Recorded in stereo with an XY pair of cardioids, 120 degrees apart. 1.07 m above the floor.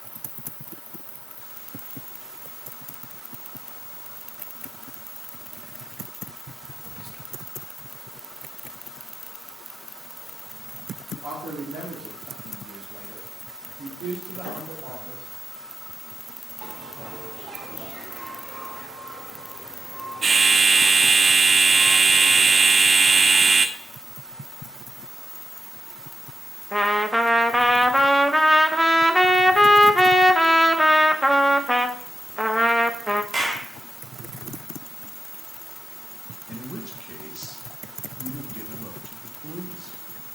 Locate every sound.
6.8 s whispering: 10° right, 1.2 m
11.1 s a man speaking: 50° right, 3 m
14.4 s a thud: 55° right, 4 m
16.6 s a bell: 35° right, 0.8 m
26.7 s a trumpet: straight ahead, 0.7 m
33.3 s a clap: 25° right, 1.4 m
36.5 s a man speaking: 10° right, 1.6 m